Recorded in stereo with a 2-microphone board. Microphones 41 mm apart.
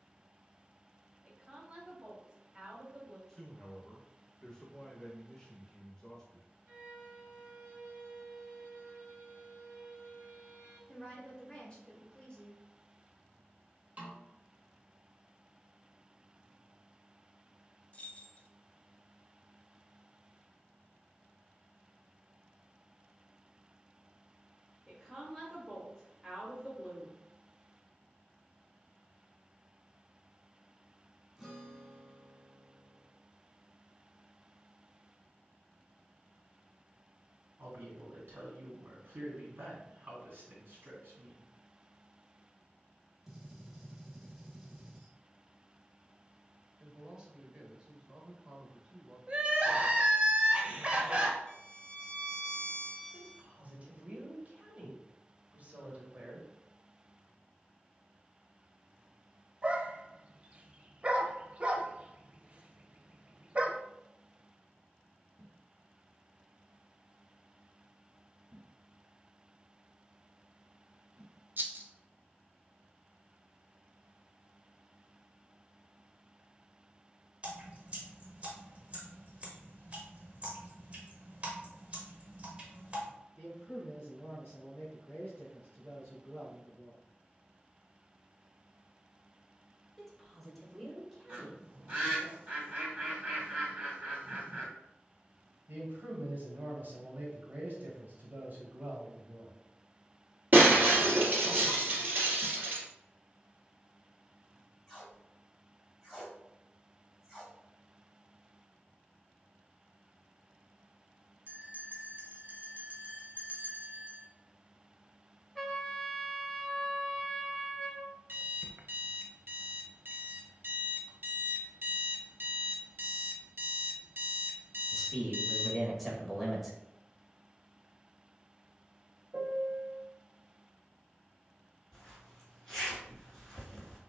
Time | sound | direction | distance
1.2 | a woman speaking | 25° right (ahead or behind) | 1.5 m
3.3 | a man speaking | 15° left (ahead or behind) | 0.8 m
6.7 | a violin | 45° right (ahead or behind) | 2 m
10.9 | a woman speaking | 20° left (ahead or behind) | 1.5 m
14.0 | a snare drum | 35° right (ahead or behind) | 1.4 m
17.9 | keys jangling | 35° left (ahead or behind) | 0.6 m
24.9 | a woman speaking | centre (ahead or behind) | 1.2 m
31.4 | a guitar | 5° right (ahead or behind) | 1.2 m
37.6 | a man speaking | 55° right (ahead or behind) | 2.5 m
43.3 | a gunshot | 10° right (ahead or behind) | 1.2 m
46.8 | a man speaking | 20° right (ahead or behind) | 1.2 m
49.3 | crying | 30° right (ahead or behind) | 0.8 m
51.5 | a violin | 20° left (ahead or behind) | 0.7 m
53.1 | a woman speaking | 35° right (ahead or behind) | 1.3 m
59.6 | a dog barking | 35° right (ahead or behind) | 0.6 m
65.4 | a whoosh | 50° right (ahead or behind) | 2 m
71.6 | a rattle | 55° right (ahead or behind) | 0.5 m
77.4 | dripping | 30° right (ahead or behind) | 1.2 m
83.3 | a man speaking | 30° left (ahead or behind) | 2 m
90.0 | a woman speaking | 5° left (ahead or behind) | 1.4 m
91.3 | a bird | 30° right (ahead or behind) | 2.5 m
95.7 | a man speaking | 45° right (ahead or behind) | 1.9 m
100.5 | breaking glass | 45° right (ahead or behind) | 1.9 m
104.9 | tape being pulled | 10° left (ahead or behind) | 2 m
111.5 | a bell | 45° right (ahead or behind) | 0.7 m
115.5 | a trumpet | 5° left (ahead or behind) | 0.9 m
118.3 | an alarm clock | 55° right (ahead or behind) | 0.6 m
124.9 | a man speaking | centre (ahead or behind) | 1.2 m
129.3 | a piano | 55° right (ahead or behind) | 0.6 m
131.9 | a zipper | 15° left (ahead or behind) | 1.6 m